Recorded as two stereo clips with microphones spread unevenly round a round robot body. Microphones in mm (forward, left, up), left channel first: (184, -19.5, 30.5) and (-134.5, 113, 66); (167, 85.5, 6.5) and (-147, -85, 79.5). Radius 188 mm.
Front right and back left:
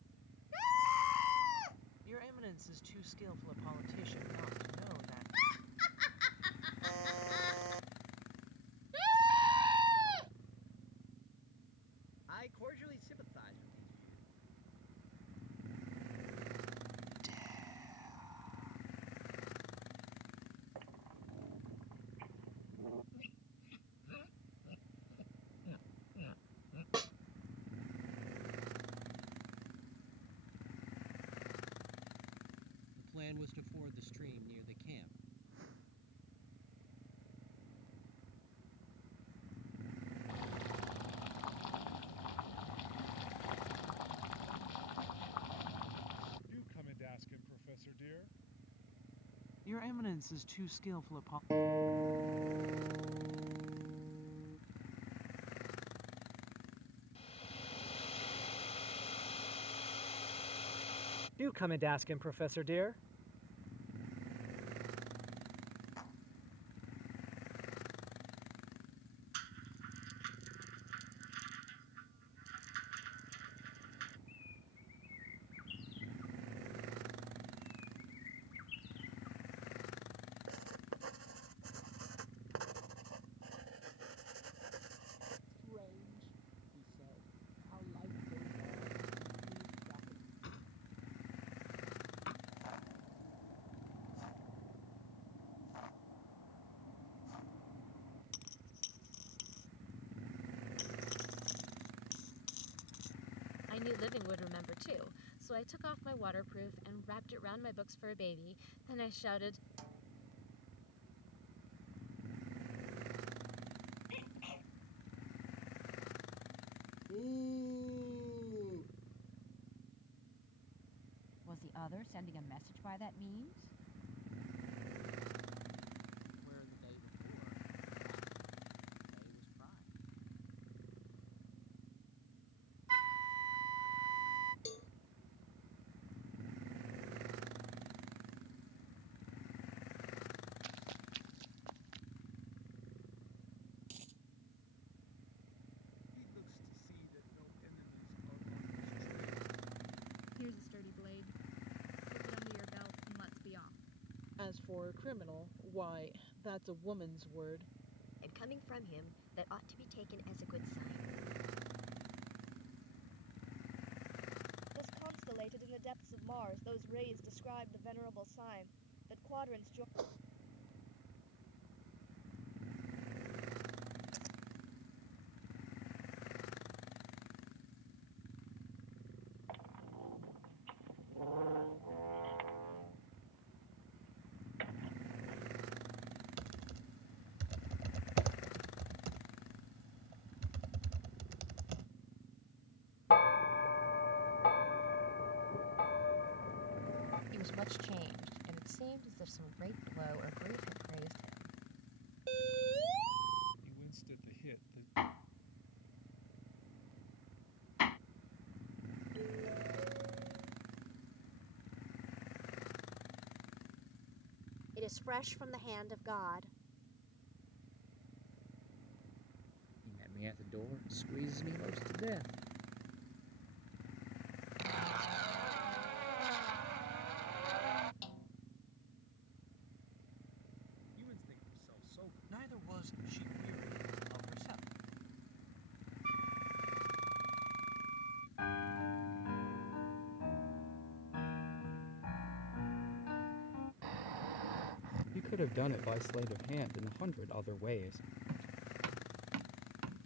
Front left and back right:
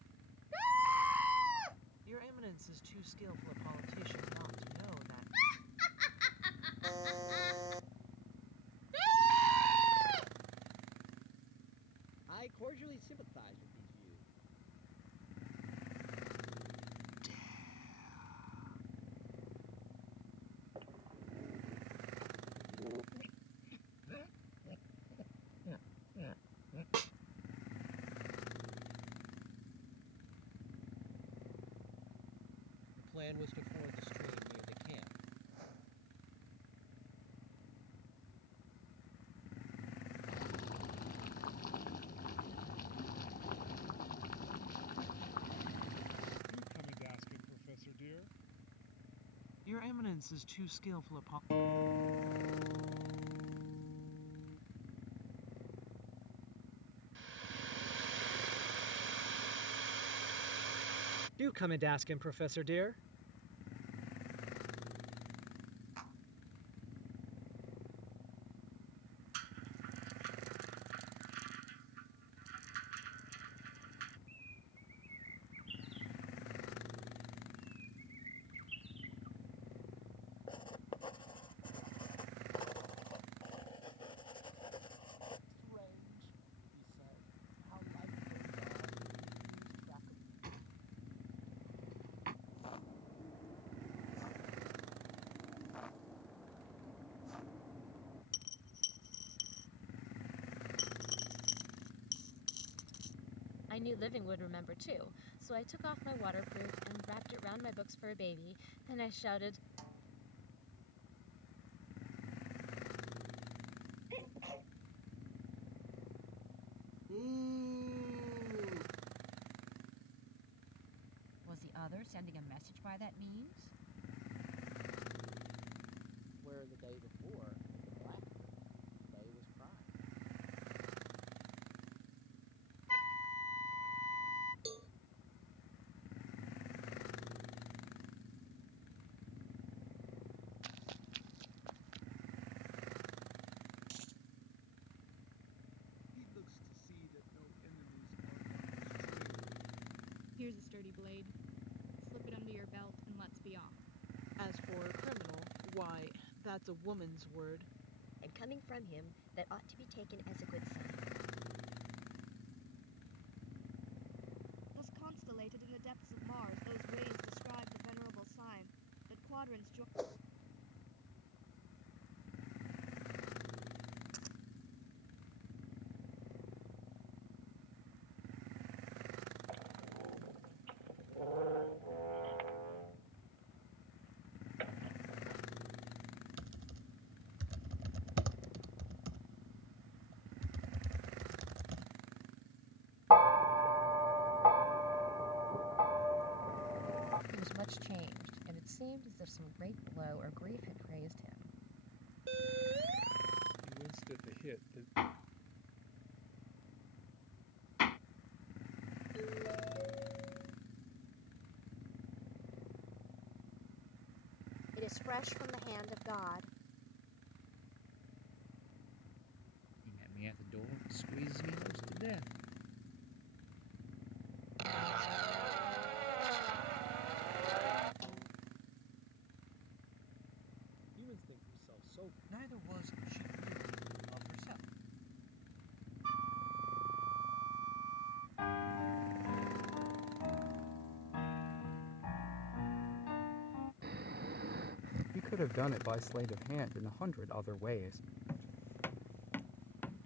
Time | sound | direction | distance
0.5 | a scream | 65° right | ?
2.1 | a woman speaking | 170° left | ?
5.3 | a giggle | 5° right | ?
6.8 | a buzzer | 130° left | ?
8.9 | a scream | 125° right | ?
12.3 | a man speaking | 45° right | ?
17.2 | whispering | 75° left | ?
20.8 | a squeak | 130° left | ?
23.1 | a squeak | 40° right | ?
26.9 | a snare drum | 120° right | ?
33.0 | a man speaking | 160° right | ?
35.4 | a whoosh | 145° right | ?
40.3 | boiling | 40° right | ?
46.5 | a man speaking | 10° right | ?
49.7 | a woman speaking | 60° left | ?
51.5 | a guitar | 75° left | ?
57.1 | a hair dryer | 90° right | ?
61.4 | a man speaking | 110° right | ?
66.0 | a clap | 105° right | ?
69.3 | a rattle | straight behind | ?
74.3 | a bird | 75° right | ?
80.5 | writing | 105° left | ?
85.5 | a man speaking | 125° right | ?
90.4 | a drawer | 80° right | ?
92.5 | footsteps | 45° right | ?
98.3 | a dropped coin | 50° right | ?
103.7 | a woman speaking | straight ahead | ?
109.8 | a snare drum | straight behind | ?
114.1 | a sneeze | 70° right | ?
117.1 | a shout | 95° right | ?
121.5 | a woman speaking | 105° right | ?
126.4 | a man speaking | 70° right | ?
132.9 | a flute | 110° left | ?
134.7 | a cowbell | 70° right | ?
140.6 | running footsteps | straight behind | ?
143.8 | a dropped coin | 130° right | ?
146.2 | a man speaking | 15° right | ?
150.4 | a woman speaking | 85° right | ?
154.4 | a woman speaking | 130° right | ?
158.2 | a woman speaking | 10° right | ?
164.8 | a woman speaking | 160° left | ?
169.9 | a whoosh | 120° left | ?
174.1 | scissors | 155° left | ?
179.5 | a squeak | 165° right | ?
186.4 | typing on a keyboard | 150° left | ?
193.1 | a bell | 60° right | ?
197.3 | a woman speaking | 140° left | ?
202.3 | a siren | 150° left | ?
203.6 | a man speaking | 65° right | ?
205.0 | hammering | straight ahead | ?
209.2 | a doorbell | 105° left | ?
214.8 | a woman speaking | 75° left | ?
219.8 | a man speaking | 75° left | ?
224.6 | a zipper | 160° right | ?
228.0 | a snare drum | 55° right | ?
231.0 | a man speaking | 135° left | ?
232.3 | a man speaking | 140° left | ?
236.0 | a flute | 130° right | ?
238.4 | a piano | 10° left | ?
243.8 | snoring | 145° left | ?
245.1 | a man speaking | 15° right | ?
248.3 | footsteps | 115° left | ?